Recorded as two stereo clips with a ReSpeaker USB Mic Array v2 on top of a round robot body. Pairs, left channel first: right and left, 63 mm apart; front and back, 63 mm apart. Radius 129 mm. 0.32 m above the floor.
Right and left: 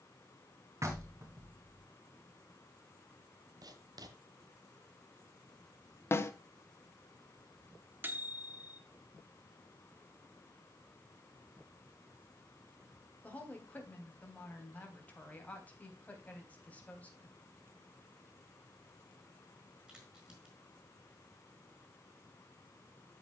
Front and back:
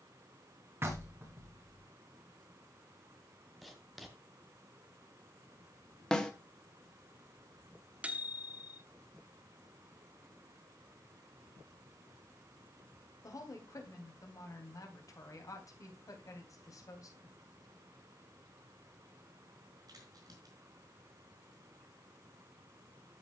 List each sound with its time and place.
0.8 s knocking: 130° left, 4 m
3.6 s writing: 90° left, 1.7 m
6.1 s a snare drum: 75° right, 1.6 m
8.0 s a microwave: 120° left, 1.4 m
13.2 s a woman speaking: 25° right, 3.5 m
19.9 s a crack: 165° left, 5 m